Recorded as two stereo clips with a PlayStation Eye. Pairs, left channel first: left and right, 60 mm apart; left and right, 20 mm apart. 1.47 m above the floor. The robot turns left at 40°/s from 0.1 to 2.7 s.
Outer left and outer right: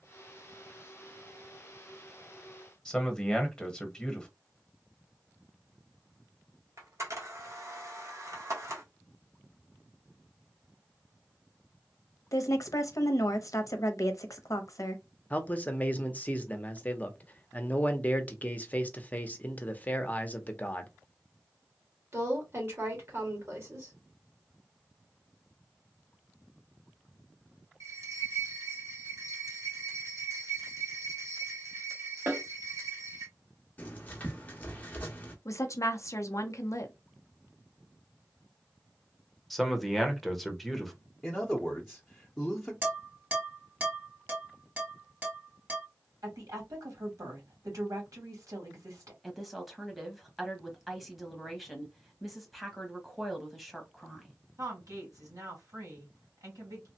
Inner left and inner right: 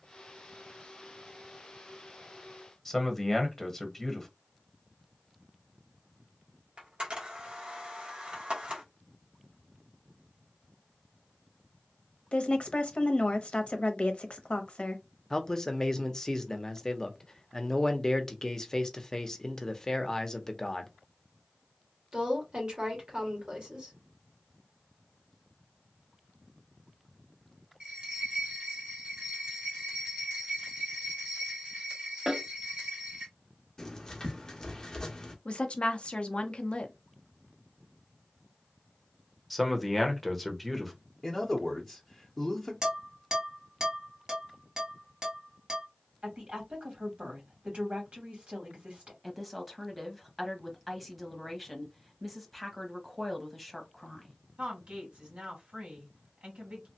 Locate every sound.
2.9 s a man speaking: 10° left (ahead or behind), 1.0 m
6.8 s a camera shutter: 60° right (ahead or behind), 1.2 m
12.3 s a woman speaking: 70° left (ahead or behind), 0.7 m
15.3 s a man speaking: 30° left (ahead or behind), 0.6 m
22.1 s a woman speaking: 50° right (ahead or behind), 1.9 m
27.8 s a bell: 60° right (ahead or behind), 2 m
32.3 s a snare drum: 55° right (ahead or behind), 2.0 m
33.8 s writing: 25° left (ahead or behind), 1.0 m
35.5 s a woman speaking: 55° left (ahead or behind), 0.5 m
39.5 s a man speaking: centre (ahead or behind), 0.8 m
41.2 s a man speaking: 5° left (ahead or behind), 0.7 m
42.8 s dishes clattering: 30° right (ahead or behind), 1.8 m
46.2 s a woman speaking: 75° right (ahead or behind), 2 m
49.2 s a woman speaking: centre (ahead or behind), 1.0 m
54.6 s a woman speaking: 80° right, 2 m